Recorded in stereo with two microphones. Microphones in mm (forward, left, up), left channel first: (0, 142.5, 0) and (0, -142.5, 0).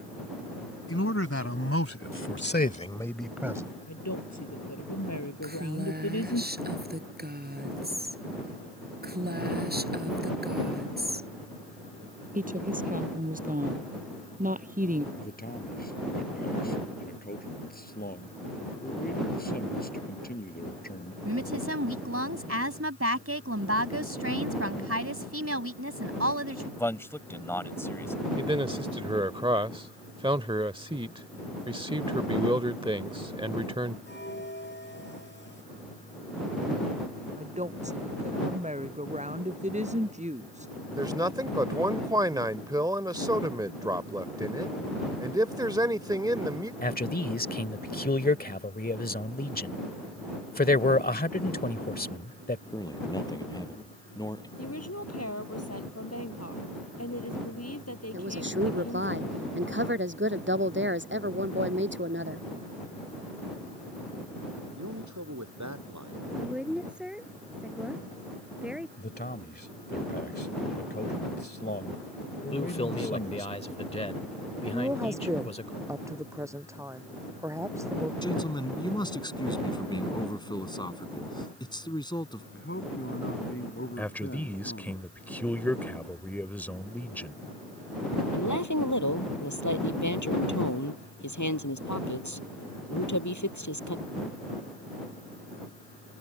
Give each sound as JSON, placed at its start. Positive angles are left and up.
{"t": 0.9, "sound": "a man speaking", "side_deg": 50}
{"t": 3.9, "sound": "a woman speaking", "side_deg": 70}
{"t": 5.4, "sound": "a woman speaking", "side_deg": -35}
{"t": 12.3, "sound": "a woman speaking", "side_deg": -30}
{"t": 15.2, "sound": "a man speaking", "side_deg": 30}
{"t": 21.2, "sound": "a woman speaking", "side_deg": -55}
{"t": 26.8, "sound": "a man speaking", "side_deg": 10}
{"t": 28.4, "sound": "a man speaking", "side_deg": -20}
{"t": 34.1, "sound": "a bell", "side_deg": 40}
{"t": 37.4, "sound": "a woman speaking", "side_deg": -25}
{"t": 41.0, "sound": "a man speaking", "side_deg": -15}
{"t": 46.8, "sound": "a man speaking", "side_deg": 30}
{"t": 52.7, "sound": "a man speaking", "side_deg": 15}
{"t": 54.6, "sound": "a woman speaking", "side_deg": 60}
{"t": 58.1, "sound": "a woman speaking", "side_deg": -40}
{"t": 64.8, "sound": "a man speaking", "side_deg": -80}
{"t": 66.3, "sound": "a woman speaking", "side_deg": -5}
{"t": 69.0, "sound": "a man speaking", "side_deg": 35}
{"t": 72.5, "sound": "a man speaking", "side_deg": 20}
{"t": 74.7, "sound": "a woman speaking", "side_deg": -10}
{"t": 78.2, "sound": "a man speaking", "side_deg": 15}
{"t": 82.5, "sound": "a man speaking", "side_deg": 45}
{"t": 84.0, "sound": "a man speaking", "side_deg": 5}
{"t": 88.3, "sound": "a woman speaking", "side_deg": 85}